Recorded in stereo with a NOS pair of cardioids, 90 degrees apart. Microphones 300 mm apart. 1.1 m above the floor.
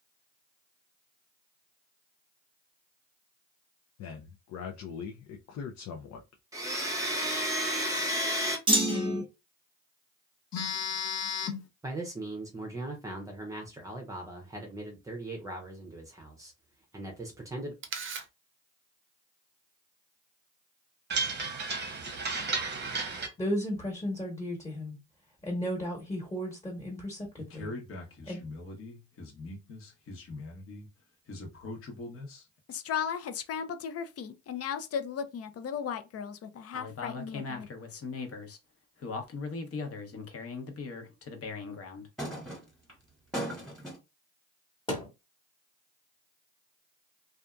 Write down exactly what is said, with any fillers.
Then, gradually, it cleared somewhat. By this means, Morgiana found that her master Ali Baba had admitted thirty-eight robbers into his house, and that this pretended... Those impressions are dear to him, and no doubt he hoards them imperceptibly. He carried back his and... humility, his meekness, his humanity, his approachableness. Estralla had scrambled to her feet and now stood looking at the little white girls with a half-frightened Ali Baba came after with some neighbors, who often relieved the others in carrying the beer to the burying ground.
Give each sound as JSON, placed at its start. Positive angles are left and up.
{"t": 4.0, "sound": "a man speaking", "azimuth_deg": 65, "distance_m": 0.5}
{"t": 6.5, "sound": "a blender", "azimuth_deg": -10, "distance_m": 0.8}
{"t": 8.7, "sound": "a clunk", "azimuth_deg": -15, "distance_m": 0.9}
{"t": 10.5, "sound": "a phone buzzing", "azimuth_deg": 55, "distance_m": 0.7}
{"t": 11.8, "sound": "a man speaking", "azimuth_deg": -10, "distance_m": 0.6}
{"t": 17.8, "sound": "a camera shutter", "azimuth_deg": -40, "distance_m": 0.6}
{"t": 21.1, "sound": "a chime", "azimuth_deg": -35, "distance_m": 0.7}
{"t": 23.4, "sound": "a woman speaking", "azimuth_deg": 15, "distance_m": 1.2}
{"t": 27.4, "sound": "a man speaking", "azimuth_deg": 45, "distance_m": 0.9}
{"t": 32.7, "sound": "a woman speaking", "azimuth_deg": 55, "distance_m": 0.5}
{"t": 36.7, "sound": "a man speaking", "azimuth_deg": 50, "distance_m": 0.9}
{"t": 42.2, "sound": "a thud", "azimuth_deg": 0, "distance_m": 1.4}
{"t": 44.9, "sound": "a thud", "azimuth_deg": 15, "distance_m": 1.3}